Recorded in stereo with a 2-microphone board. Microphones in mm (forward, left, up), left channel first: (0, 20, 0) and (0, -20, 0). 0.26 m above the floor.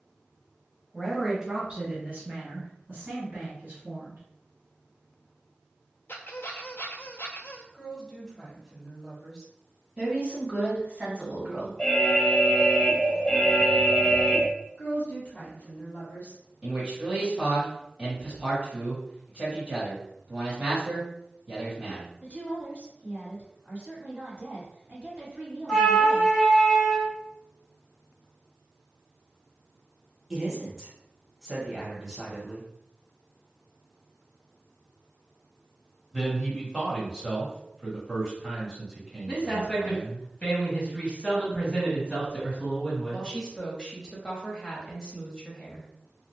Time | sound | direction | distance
0.9 | a man speaking | centre (ahead or behind) | 1.0 m
6.1 | a squeak | 70° left (ahead or behind) | 0.6 m
7.7 | a woman speaking | 5° right (ahead or behind) | 1.6 m
10.0 | a woman speaking | 30° right (ahead or behind) | 1.9 m
11.8 | an alarm | 20° left (ahead or behind) | 0.6 m
14.8 | a woman speaking | 40° left (ahead or behind) | 1.5 m
16.6 | a man speaking | 30° right (ahead or behind) | 1.7 m
22.2 | a woman speaking | 40° right (ahead or behind) | 2.0 m
25.7 | a flute | 15° left (ahead or behind) | 1.3 m
30.3 | a man speaking | 10° right (ahead or behind) | 1.2 m
36.1 | a man speaking | 15° right (ahead or behind) | 1.6 m
39.3 | a man speaking | 25° left (ahead or behind) | 1.7 m
43.1 | a woman speaking | 20° left (ahead or behind) | 1.0 m